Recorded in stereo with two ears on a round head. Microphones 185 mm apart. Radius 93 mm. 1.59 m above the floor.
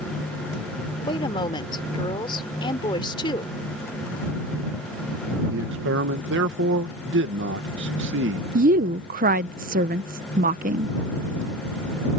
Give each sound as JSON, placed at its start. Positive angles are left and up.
{"t": 1.1, "sound": "a woman speaking", "side_deg": 20}
{"t": 5.5, "sound": "a man speaking", "side_deg": -60}
{"t": 8.6, "sound": "a woman speaking", "side_deg": -40}